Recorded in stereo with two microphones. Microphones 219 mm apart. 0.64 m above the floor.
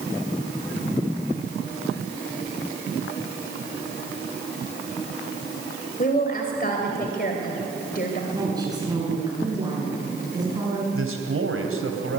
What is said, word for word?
We will ask God to take care of them, dear Donald. This glorious stuff for us.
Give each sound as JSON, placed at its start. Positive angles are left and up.
{"t": 6.0, "sound": "a woman speaking", "side_deg": 40, "distance_m": 2.5}
{"t": 8.3, "sound": "a woman speaking", "side_deg": -15, "distance_m": 8.0}
{"t": 10.9, "sound": "a man speaking", "side_deg": -70, "distance_m": 3.0}